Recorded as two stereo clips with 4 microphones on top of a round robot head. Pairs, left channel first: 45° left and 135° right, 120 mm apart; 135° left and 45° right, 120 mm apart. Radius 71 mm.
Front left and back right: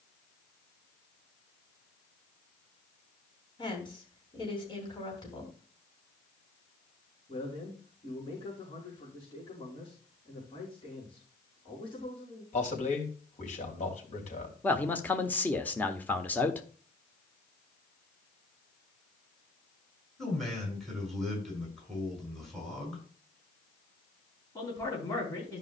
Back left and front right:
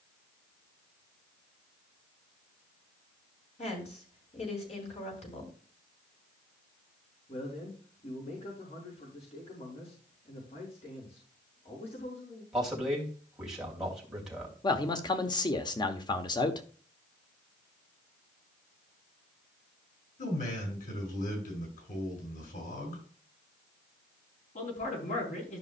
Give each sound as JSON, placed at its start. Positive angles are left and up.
{"t": 3.6, "sound": "a woman speaking", "azimuth_deg": 100, "distance_m": 5.0}
{"t": 7.3, "sound": "a man speaking", "azimuth_deg": 100, "distance_m": 5.0}
{"t": 12.5, "sound": "a man speaking", "azimuth_deg": 40, "distance_m": 3.0}
{"t": 14.6, "sound": "a man speaking", "azimuth_deg": 115, "distance_m": 1.2}
{"t": 20.2, "sound": "a man speaking", "azimuth_deg": 135, "distance_m": 6.5}
{"t": 24.6, "sound": "a man speaking", "azimuth_deg": 115, "distance_m": 5.0}